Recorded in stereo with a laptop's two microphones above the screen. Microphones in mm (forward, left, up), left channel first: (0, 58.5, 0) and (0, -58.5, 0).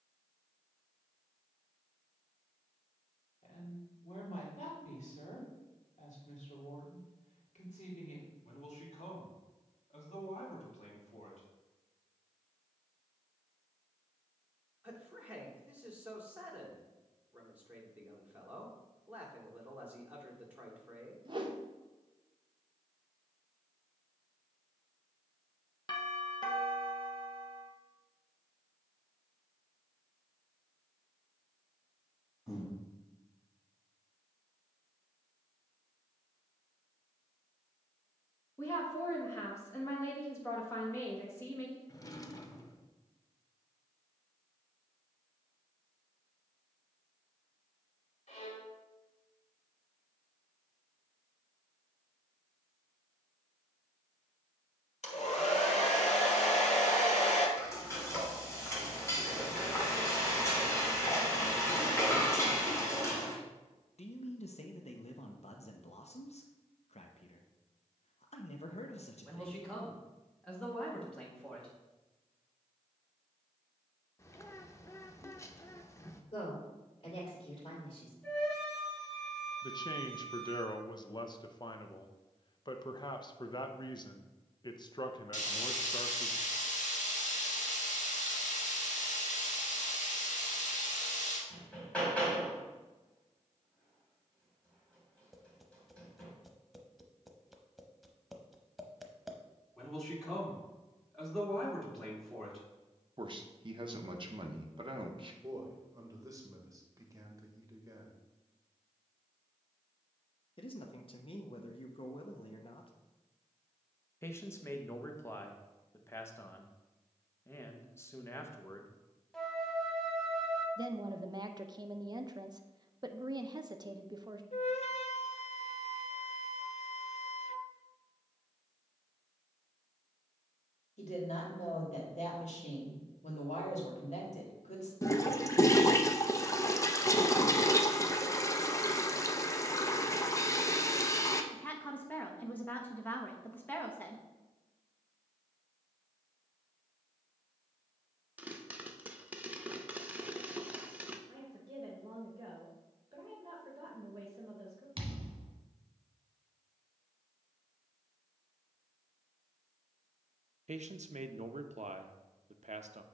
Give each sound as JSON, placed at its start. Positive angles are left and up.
{"t": 3.4, "sound": "a woman speaking", "side_deg": 70, "distance_m": 2.0}
{"t": 8.4, "sound": "a man speaking", "side_deg": 70, "distance_m": 2.0}
{"t": 14.8, "sound": "a man speaking", "side_deg": -15, "distance_m": 2.5}
{"t": 21.2, "sound": "a whoosh", "side_deg": -40, "distance_m": 0.9}
{"t": 25.9, "sound": "a doorbell", "side_deg": 40, "distance_m": 1.2}
{"t": 32.5, "sound": "breathing", "side_deg": 0, "distance_m": 3.5}
{"t": 38.6, "sound": "a woman speaking", "side_deg": 20, "distance_m": 1.0}
{"t": 41.9, "sound": "a drawer", "side_deg": 30, "distance_m": 0.6}
{"t": 48.3, "sound": "a violin", "side_deg": 70, "distance_m": 1.9}
{"t": 55.0, "sound": "a hair dryer", "side_deg": 65, "distance_m": 1.4}
{"t": 57.6, "sound": "frying", "side_deg": 25, "distance_m": 2.0}
{"t": 64.0, "sound": "a man speaking", "side_deg": 60, "distance_m": 0.7}
{"t": 69.2, "sound": "a man speaking", "side_deg": 10, "distance_m": 0.9}
{"t": 74.2, "sound": "a bird", "side_deg": 25, "distance_m": 0.5}
{"t": 76.3, "sound": "a woman speaking", "side_deg": 55, "distance_m": 2.5}
{"t": 78.2, "sound": "a flute", "side_deg": 5, "distance_m": 3.5}
{"t": 79.6, "sound": "a man speaking", "side_deg": 35, "distance_m": 0.7}
{"t": 85.3, "sound": "frying", "side_deg": 90, "distance_m": 1.5}
{"t": 91.5, "sound": "hammering", "side_deg": 10, "distance_m": 1.8}
{"t": 95.3, "sound": "tapping", "side_deg": 0, "distance_m": 0.8}
{"t": 99.8, "sound": "a man speaking", "side_deg": 5, "distance_m": 3.5}
{"t": 103.2, "sound": "a man speaking", "side_deg": -40, "distance_m": 0.6}
{"t": 105.4, "sound": "a man speaking", "side_deg": -30, "distance_m": 1.0}
{"t": 110.6, "sound": "a man speaking", "side_deg": 50, "distance_m": 0.8}
{"t": 114.2, "sound": "a man speaking", "side_deg": 20, "distance_m": 0.7}
{"t": 119.3, "sound": "a flute", "side_deg": 0, "distance_m": 0.8}
{"t": 120.8, "sound": "a woman speaking", "side_deg": -35, "distance_m": 0.5}
{"t": 124.5, "sound": "a flute", "side_deg": 60, "distance_m": 0.5}
{"t": 131.0, "sound": "a woman speaking", "side_deg": 70, "distance_m": 1.9}
{"t": 135.0, "sound": "a toilet flushing", "side_deg": 25, "distance_m": 0.6}
{"t": 141.5, "sound": "a woman speaking", "side_deg": 15, "distance_m": 1.2}
{"t": 148.4, "sound": "a pop", "side_deg": -10, "distance_m": 0.6}
{"t": 151.3, "sound": "a woman speaking", "side_deg": -30, "distance_m": 0.9}
{"t": 155.0, "sound": "a thud", "side_deg": -45, "distance_m": 1.4}
{"t": 160.7, "sound": "a man speaking", "side_deg": -70, "distance_m": 0.5}